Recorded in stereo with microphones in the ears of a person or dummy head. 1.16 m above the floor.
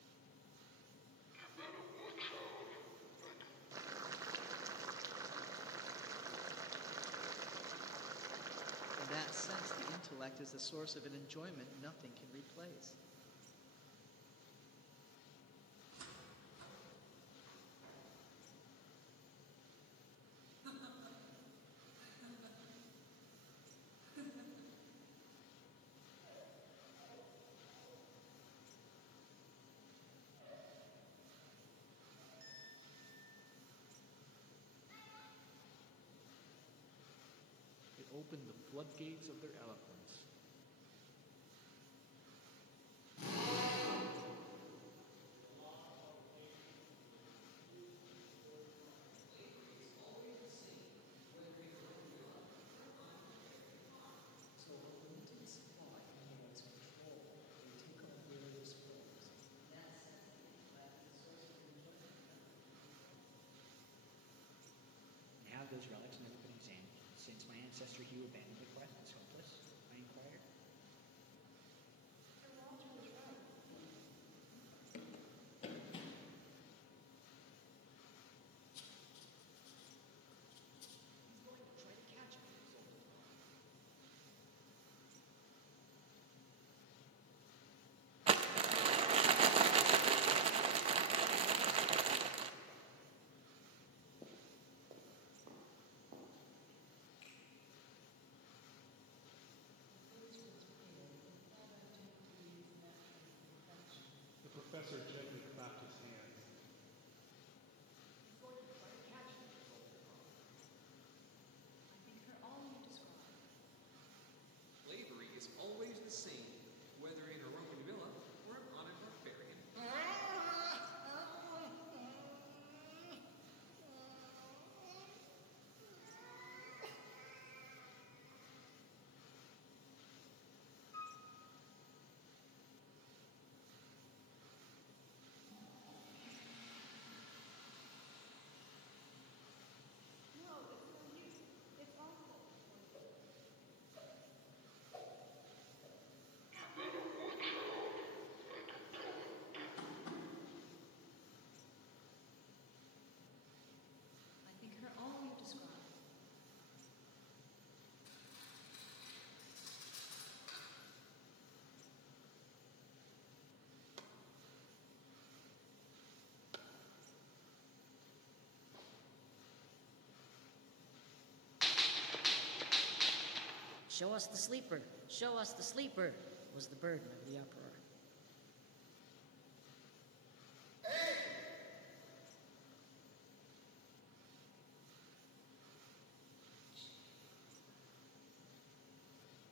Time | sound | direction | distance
1.3 | laughter | 5° right (ahead or behind) | 2.5 m
3.7 | boiling | 20° right (ahead or behind) | 0.6 m
9.0 | a man speaking | centre (ahead or behind) | 0.6 m
15.9 | a cupboard door | 80° right | 2 m
20.6 | laughter | 85° right | 3 m
26.1 | a squeak | 30° right (ahead or behind) | 5.5 m
32.4 | a bell | 85° right | 6.5 m
34.9 | a child speaking | 10° left (ahead or behind) | 5 m
38.0 | a man speaking | 10° right (ahead or behind) | 0.6 m
43.2 | a drill | 45° left (ahead or behind) | 5.5 m
45.3 | a man speaking | 75° right (ahead or behind) | 3 m
49.3 | a man speaking | 35° left (ahead or behind) | 6 m
54.6 | a woman speaking | 85° left | 2.5 m
59.6 | a man speaking | 40° left (ahead or behind) | 4.5 m
65.4 | a man speaking | 50° right (ahead or behind) | 1.0 m
72.4 | a woman speaking | 45° right (ahead or behind) | 5 m
73.7 | running footsteps | 50° left (ahead or behind) | 1.9 m
78.7 | writing | 75° left (ahead or behind) | 1.6 m
81.3 | a man speaking | 40° right (ahead or behind) | 1.5 m
88.3 | crumpling | 35° right (ahead or behind) | 0.6 m
93.8 | footsteps | 30° left (ahead or behind) | 1.2 m
97.2 | a finger snap | 30° left (ahead or behind) | 3 m
99.9 | a woman speaking | 30° right (ahead or behind) | 5.5 m
104.4 | a man speaking | 25° right (ahead or behind) | 1.3 m
108.2 | a man speaking | 10° right (ahead or behind) | 3 m
111.9 | a woman speaking | 40° left (ahead or behind) | 2.5 m
114.8 | a man speaking | 65° right (ahead or behind) | 1.6 m
119.8 | crying | 35° right (ahead or behind) | 1.1 m
126.0 | a cat meowing | 45° right (ahead or behind) | 1.6 m
130.9 | a flute | 15° left (ahead or behind) | 1.1 m
135.4 | a toilet flushing | centre (ahead or behind) | 5 m
140.3 | a woman speaking | 30° right (ahead or behind) | 2.5 m
142.9 | a whoosh | 15° left (ahead or behind) | 3 m
146.5 | laughter | 40° right (ahead or behind) | 3.5 m
149.8 | tapping | 75° left (ahead or behind) | 3 m
154.4 | a woman speaking | 70° left (ahead or behind) | 2 m
158.1 | cutlery clinking | 45° left (ahead or behind) | 3.5 m
164.0 | chopping | 35° right (ahead or behind) | 1.2 m
168.7 | a gunshot | 20° right (ahead or behind) | 1.5 m
171.6 | a gunshot | centre (ahead or behind) | 0.7 m
173.9 | a man speaking | 60° right (ahead or behind) | 0.5 m
180.8 | a shout | 35° right (ahead or behind) | 6 m
186.7 | whispering | centre (ahead or behind) | 4 m